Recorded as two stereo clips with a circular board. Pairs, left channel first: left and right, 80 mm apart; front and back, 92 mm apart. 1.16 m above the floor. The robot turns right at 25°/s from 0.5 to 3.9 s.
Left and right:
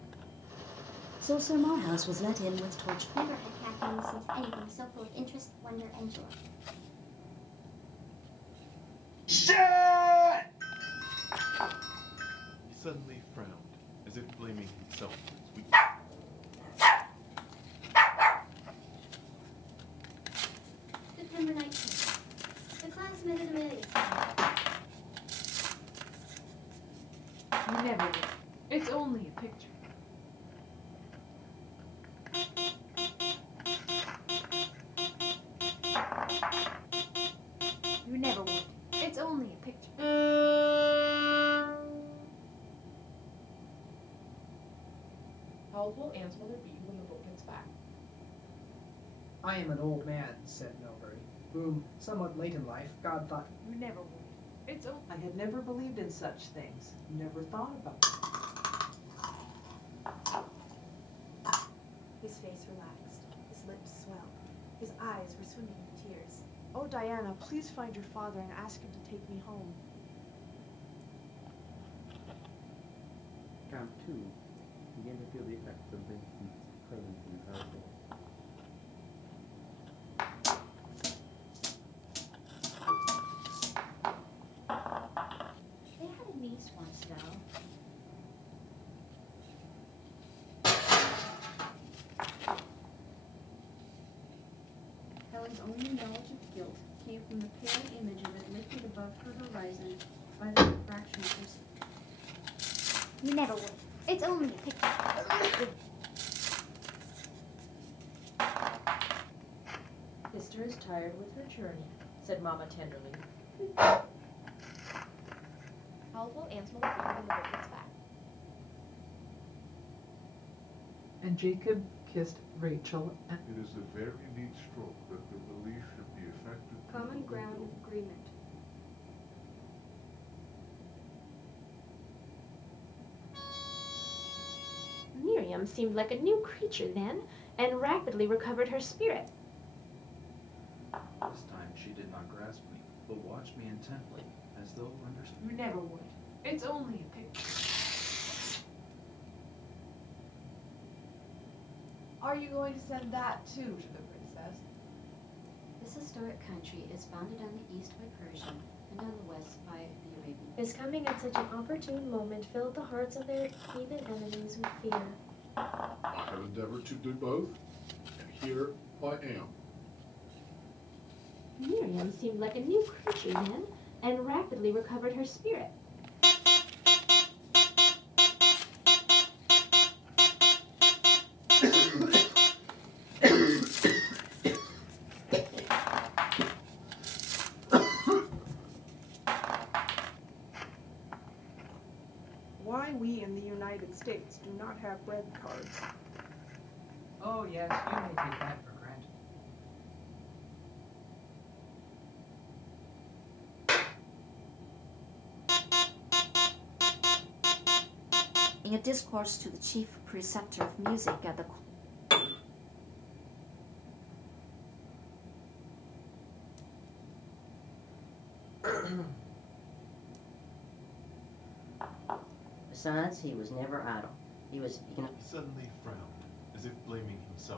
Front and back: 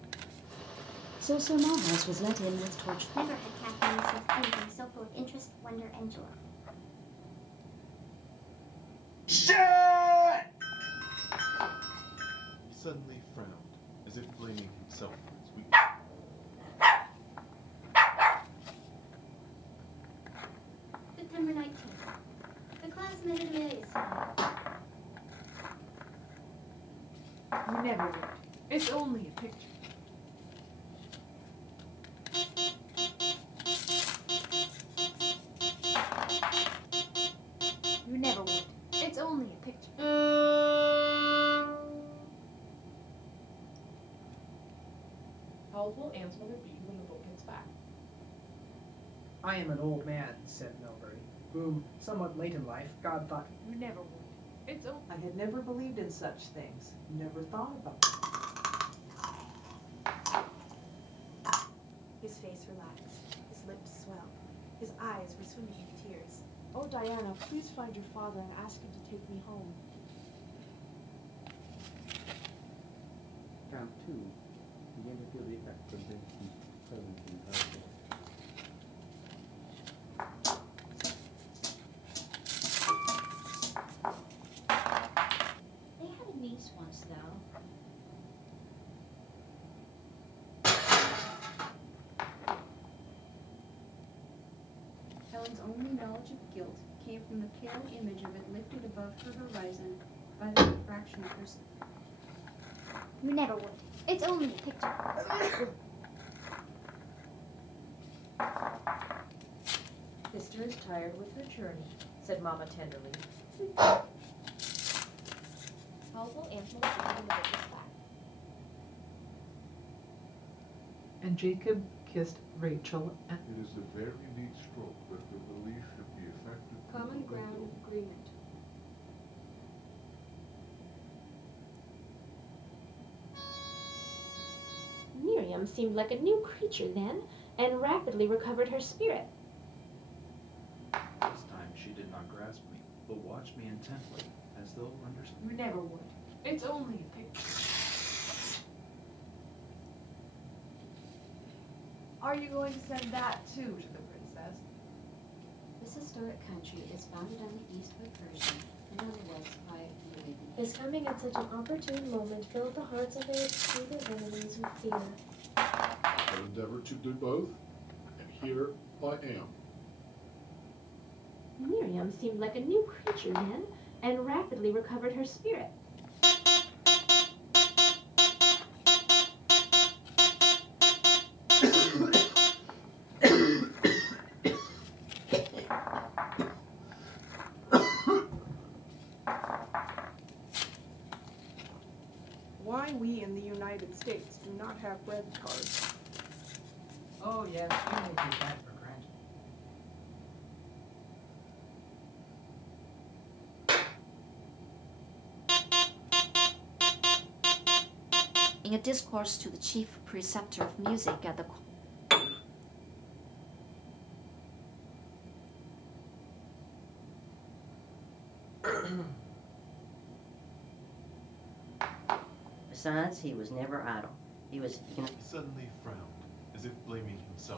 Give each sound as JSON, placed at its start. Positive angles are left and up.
{"t": 1.2, "sound": "a woman speaking", "azimuth_deg": -160, "distance_m": 0.6}
{"t": 3.1, "sound": "a woman speaking", "azimuth_deg": -85, "distance_m": 1.1}
{"t": 9.3, "sound": "a shout", "azimuth_deg": 60, "distance_m": 1.5}
{"t": 10.6, "sound": "a doorbell", "azimuth_deg": 60, "distance_m": 0.7}
{"t": 12.7, "sound": "a man speaking", "azimuth_deg": -20, "distance_m": 0.8}
{"t": 15.7, "sound": "a dog barking", "azimuth_deg": 120, "distance_m": 1.1}
{"t": 21.2, "sound": "a woman speaking", "azimuth_deg": 80, "distance_m": 1.9}
{"t": 24.4, "sound": "a pop", "azimuth_deg": 10, "distance_m": 0.5}
{"t": 27.7, "sound": "a woman speaking", "azimuth_deg": 115, "distance_m": 1.1}
{"t": 32.3, "sound": "an alarm", "azimuth_deg": 30, "distance_m": 0.8}
{"t": 38.1, "sound": "a woman speaking", "azimuth_deg": -45, "distance_m": 0.7}
{"t": 40.0, "sound": "a violin", "azimuth_deg": -40, "distance_m": 1.2}
{"t": 45.7, "sound": "a woman speaking", "azimuth_deg": 70, "distance_m": 1.9}
{"t": 49.4, "sound": "a man speaking", "azimuth_deg": 110, "distance_m": 1.3}
{"t": 53.6, "sound": "a woman speaking", "azimuth_deg": 120, "distance_m": 0.7}
{"t": 55.1, "sound": "a woman speaking", "azimuth_deg": 125, "distance_m": 1.3}
{"t": 58.0, "sound": "chewing", "azimuth_deg": 95, "distance_m": 0.7}
{"t": 62.2, "sound": "a woman speaking", "azimuth_deg": 80, "distance_m": 1.4}
{"t": 66.7, "sound": "a woman speaking", "azimuth_deg": 5, "distance_m": 0.6}
{"t": 73.7, "sound": "a man speaking", "azimuth_deg": 10, "distance_m": 0.6}
{"t": 80.4, "sound": "a dropped coin", "azimuth_deg": 0, "distance_m": 0.8}
{"t": 82.9, "sound": "a piano", "azimuth_deg": 105, "distance_m": 1.6}
{"t": 86.0, "sound": "a woman speaking", "azimuth_deg": 25, "distance_m": 1.1}
{"t": 90.6, "sound": "crushing", "azimuth_deg": 75, "distance_m": 1.9}
{"t": 95.3, "sound": "a woman speaking", "azimuth_deg": 95, "distance_m": 1.8}
{"t": 100.6, "sound": "a door slam", "azimuth_deg": 145, "distance_m": 1.3}
{"t": 103.2, "sound": "a woman speaking", "azimuth_deg": 140, "distance_m": 0.7}
{"t": 105.2, "sound": "a sneeze", "azimuth_deg": 120, "distance_m": 0.8}
{"t": 110.3, "sound": "a woman speaking", "azimuth_deg": 60, "distance_m": 1.2}
{"t": 113.8, "sound": "breathing", "azimuth_deg": -155, "distance_m": 0.5}
{"t": 116.1, "sound": "a woman speaking", "azimuth_deg": 5, "distance_m": 0.8}
{"t": 121.2, "sound": "a woman speaking", "azimuth_deg": -90, "distance_m": 0.8}
{"t": 123.5, "sound": "a man speaking", "azimuth_deg": -10, "distance_m": 1.4}
{"t": 126.9, "sound": "a woman speaking", "azimuth_deg": 25, "distance_m": 1.2}
{"t": 133.3, "sound": "a trumpet", "azimuth_deg": 0, "distance_m": 0.8}
{"t": 135.1, "sound": "a woman speaking", "azimuth_deg": 170, "distance_m": 0.7}
{"t": 141.3, "sound": "a man speaking", "azimuth_deg": -65, "distance_m": 1.1}
{"t": 145.4, "sound": "a woman speaking", "azimuth_deg": -25, "distance_m": 1.9}
{"t": 147.3, "sound": "tearing paper", "azimuth_deg": 20, "distance_m": 0.7}
{"t": 152.2, "sound": "a woman speaking", "azimuth_deg": 70, "distance_m": 1.2}
{"t": 155.8, "sound": "a woman speaking", "azimuth_deg": -15, "distance_m": 1.5}
{"t": 160.6, "sound": "a woman speaking", "azimuth_deg": 160, "distance_m": 1.0}
{"t": 166.1, "sound": "a man speaking", "azimuth_deg": -20, "distance_m": 1.3}
{"t": 171.6, "sound": "a woman speaking", "azimuth_deg": 75, "distance_m": 2.0}
{"t": 176.2, "sound": "an alarm", "azimuth_deg": 45, "distance_m": 1.4}
{"t": 181.6, "sound": "a cough", "azimuth_deg": -50, "distance_m": 0.9}
{"t": 188.3, "sound": "a thud", "azimuth_deg": -170, "distance_m": 1.1}
{"t": 192.6, "sound": "a woman speaking", "azimuth_deg": 130, "distance_m": 0.6}
{"t": 197.2, "sound": "a man speaking", "azimuth_deg": -25, "distance_m": 1.8}
{"t": 203.7, "sound": "a clap", "azimuth_deg": 170, "distance_m": 0.8}
{"t": 205.5, "sound": "an alarm", "azimuth_deg": 70, "distance_m": 0.7}
{"t": 208.6, "sound": "a woman speaking", "azimuth_deg": -105, "distance_m": 0.5}
{"t": 210.6, "sound": "knocking", "azimuth_deg": 15, "distance_m": 0.5}
{"t": 212.1, "sound": "a piano", "azimuth_deg": 90, "distance_m": 0.7}
{"t": 218.6, "sound": "throat clearing", "azimuth_deg": 80, "distance_m": 1.1}
{"t": 222.7, "sound": "a man speaking", "azimuth_deg": 100, "distance_m": 0.9}
{"t": 225.2, "sound": "a man speaking", "azimuth_deg": 80, "distance_m": 1.6}